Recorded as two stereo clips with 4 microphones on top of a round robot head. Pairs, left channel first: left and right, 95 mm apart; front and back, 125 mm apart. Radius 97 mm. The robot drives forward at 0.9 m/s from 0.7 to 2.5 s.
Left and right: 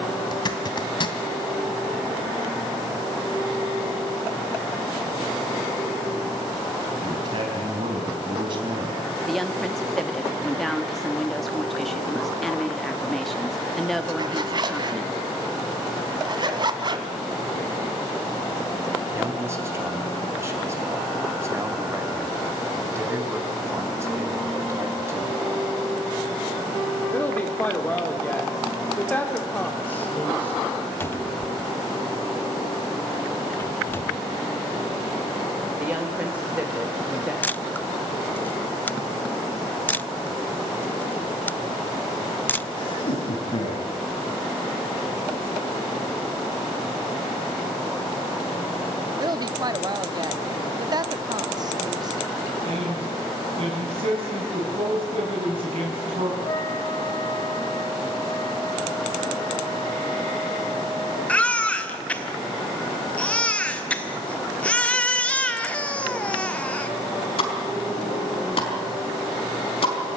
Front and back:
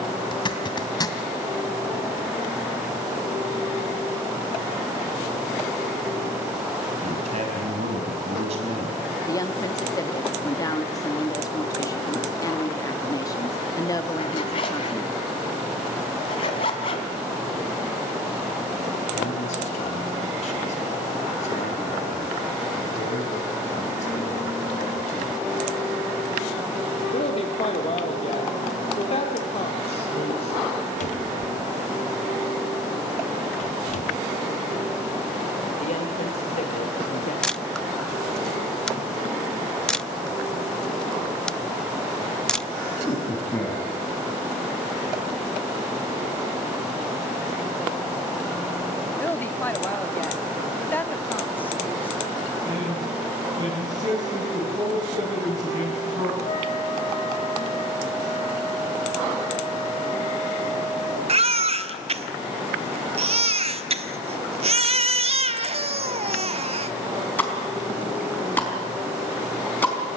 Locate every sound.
0.3 s a zipper: 50° left, 2 m; by 1.2 s 60° left, 1.9 m
7.0 s a man speaking: 135° right, 4 m
9.3 s a woman speaking: 5° left, 1.3 m
14.2 s a zipper: 55° right, 1.7 m
19.1 s a man speaking: 30° right, 4 m
27.1 s a woman speaking: 20° left, 2 m
31.0 s a cupboard door: 20° left, 0.5 m
35.8 s a woman speaking: 20° right, 2 m
37.4 s a camera shutter: 75° left, 0.5 m
42.8 s laughter: 80° left, 6.5 m
49.2 s a woman speaking: 70° right, 1.0 m
52.6 s a man speaking: 115° right, 7 m
56.4 s a flute: 45° left, 1.5 m
61.3 s a baby crying: 165° left, 1.2 m
67.4 s a pop: 75° left, 4.5 m